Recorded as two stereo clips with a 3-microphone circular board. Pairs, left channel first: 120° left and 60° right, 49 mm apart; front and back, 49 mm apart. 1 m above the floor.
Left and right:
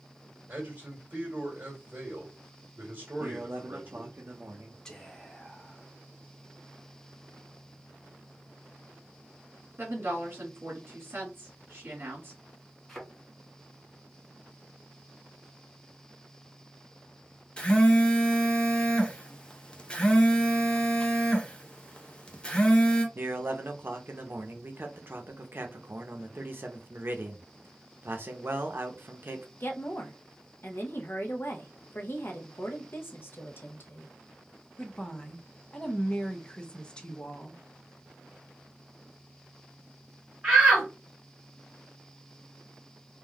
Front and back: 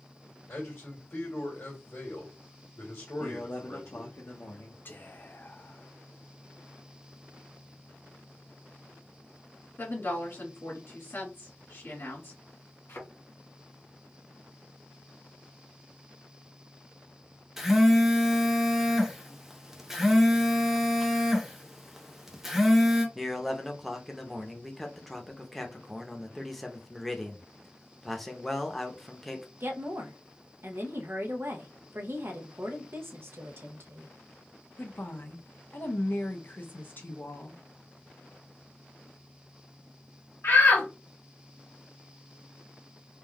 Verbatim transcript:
Adjutant Theodore F. Vail, the historian of the regiment. eleven o'clock in the morning. Damn. Seven dollars and forty-two cents, she announced. Near eleven o'clock in the morning, we cut the Tropic of Capricorn on the thirty-seventh meridian, passing well out from Cape... Get more. And then he hurried away, for he had important business to attend to. Goodbye, and a Merry Christmas to you all.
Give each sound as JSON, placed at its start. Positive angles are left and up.
{"t": 0.5, "sound": "a man speaking", "azimuth_deg": -10, "distance_m": 1.6}
{"t": 3.2, "sound": "a man speaking", "azimuth_deg": -25, "distance_m": 0.6}
{"t": 4.8, "sound": "whispering", "azimuth_deg": 40, "distance_m": 0.6}
{"t": 9.8, "sound": "a woman speaking", "azimuth_deg": -25, "distance_m": 1.7}
{"t": 12.9, "sound": "a thud", "azimuth_deg": 30, "distance_m": 1.8}
{"t": 17.6, "sound": "a phone buzzing", "azimuth_deg": 115, "distance_m": 0.6}
{"t": 23.1, "sound": "a man speaking", "azimuth_deg": -85, "distance_m": 0.6}
{"t": 29.6, "sound": "a woman speaking", "azimuth_deg": 155, "distance_m": 0.6}
{"t": 34.8, "sound": "a woman speaking", "azimuth_deg": 50, "distance_m": 0.7}
{"t": 40.4, "sound": "a shout", "azimuth_deg": 15, "distance_m": 1.8}